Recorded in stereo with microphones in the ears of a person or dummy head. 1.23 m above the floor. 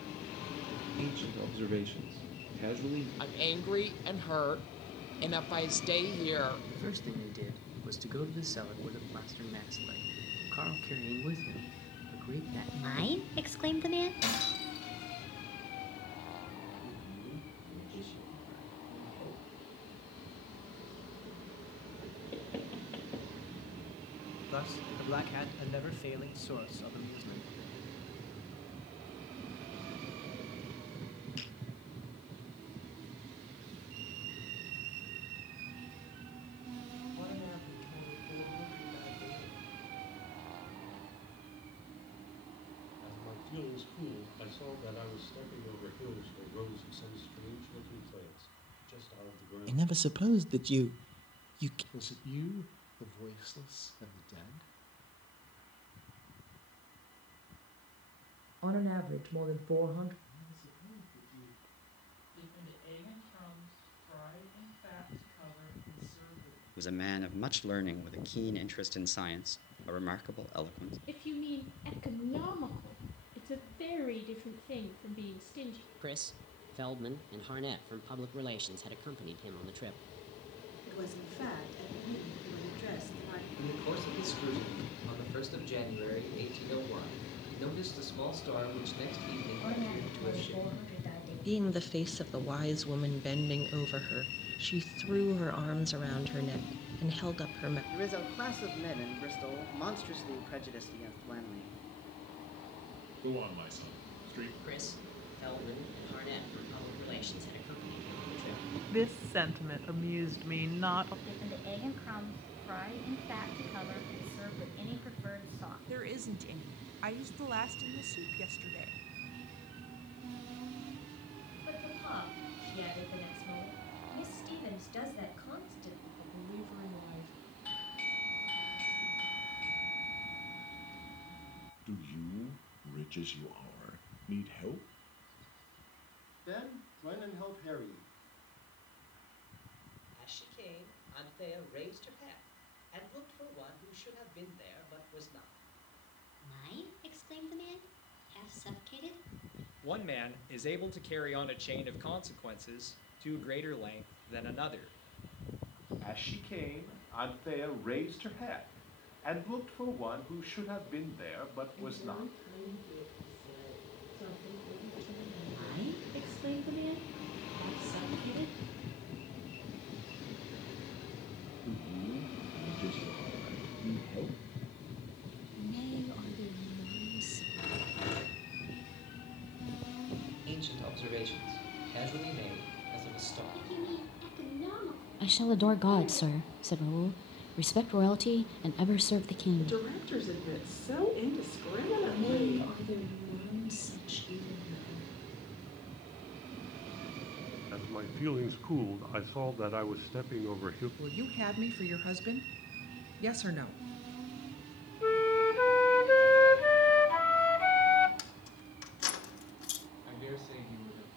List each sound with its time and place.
1.0 s a man speaking: 45° right (ahead or behind), 1.0 m
3.2 s a woman speaking: 25° left (ahead or behind), 0.7 m
6.7 s a man speaking: 20° right (ahead or behind), 1.2 m
12.7 s a woman speaking: 10° left (ahead or behind), 0.7 m
14.2 s breaking glass: 40° left (ahead or behind), 8 m
16.8 s a man speaking: 85° left, 5.5 m
22.3 s knocking: 15° left (ahead or behind), 3 m
24.5 s a man speaking: 80° left, 1.2 m
31.4 s a finger snap: 85° left, 9.5 m
37.2 s a woman speaking: 70° left (ahead or behind), 5 m
43.0 s a man speaking: 25° left (ahead or behind), 5.5 m
49.7 s a man speaking: 30° right (ahead or behind), 0.5 m
51.9 s a man speaking: 30° left (ahead or behind), 1.1 m
58.6 s a woman speaking: 65° right (ahead or behind), 1.1 m
60.2 s a man speaking: 80° left, 9.5 m
62.3 s a woman speaking: 60° left (ahead or behind), 7.5 m
66.8 s a man speaking: 50° left (ahead or behind), 0.6 m
71.1 s a woman speaking: 45° left (ahead or behind), 1.4 m
76.0 s a man speaking: 25° right (ahead or behind), 0.7 m
80.9 s a woman speaking: 80° left, 3.5 m
83.6 s a man speaking: 85° left, 4.5 m
89.6 s a woman speaking: 40° left (ahead or behind), 7.5 m
91.5 s a woman speaking: centre (ahead or behind), 0.9 m
97.9 s a man speaking: 10° left (ahead or behind), 1.7 m
103.2 s a man speaking: 50° right (ahead or behind), 1.4 m
104.6 s a man speaking: 60° left (ahead or behind), 5.5 m
108.9 s a woman speaking: 10° right (ahead or behind), 0.6 m
111.2 s a woman speaking: 10° right (ahead or behind), 2.0 m
115.9 s a woman speaking: 50° right (ahead or behind), 0.5 m
121.7 s a woman speaking: 80° left, 6.5 m
126.2 s a woman speaking: 75° right (ahead or behind), 1.8 m
127.7 s a doorbell: 5° left (ahead or behind), 1.3 m
131.9 s a man speaking: 40° left (ahead or behind), 1.2 m
136.5 s a man speaking: 70° left (ahead or behind), 3 m
140.2 s a man speaking: 40° left (ahead or behind), 5 m
146.4 s a woman speaking: 35° left (ahead or behind), 3.5 m
149.8 s a man speaking: 60° left (ahead or behind), 1.3 m
156.0 s a man speaking: 10° left (ahead or behind), 2.5 m
161.8 s a woman speaking: 35° left (ahead or behind), 8.5 m
165.4 s a woman speaking: 50° right (ahead or behind), 1.7 m
171.6 s a man speaking: 25° left (ahead or behind), 1.4 m
175.6 s a woman speaking: 60° left (ahead or behind), 1.4 m
177.6 s a rattle: 40° left (ahead or behind), 3.5 m
180.5 s a man speaking: 35° right (ahead or behind), 4 m
183.5 s a woman speaking: 35° left (ahead or behind), 3.5 m
185.2 s a woman speaking: 30° left (ahead or behind), 0.6 m
189.6 s a woman speaking: 30° left (ahead or behind), 3 m
192.1 s a woman speaking: 35° left (ahead or behind), 9 m
197.7 s a man speaking: 10° right (ahead or behind), 0.6 m
201.0 s a woman speaking: 60° right (ahead or behind), 1.0 m
205.0 s a flute: 10° left (ahead or behind), 0.8 m
208.2 s keys jangling: 80° left, 1.5 m
210.1 s a man speaking: 25° right (ahead or behind), 8 m